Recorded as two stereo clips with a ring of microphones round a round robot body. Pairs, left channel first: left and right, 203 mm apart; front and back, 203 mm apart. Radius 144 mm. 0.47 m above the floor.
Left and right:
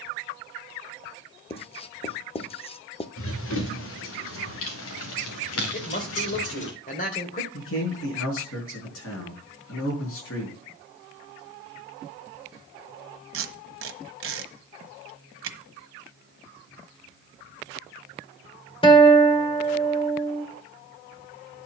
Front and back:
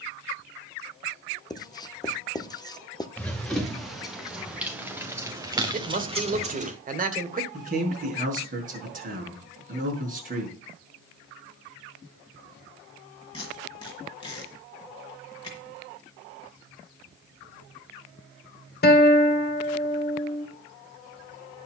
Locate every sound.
1.5 s writing: 55° left, 0.7 m
3.2 s running footsteps: 85° left, 3 m; by 6.7 s 130° left, 1.7 m
5.7 s a man speaking: 140° left, 1.7 m
7.5 s a man speaking: 130° left, 5 m
13.3 s tape being pulled: 75° right, 1.3 m
18.8 s a guitar: 30° left, 1.9 m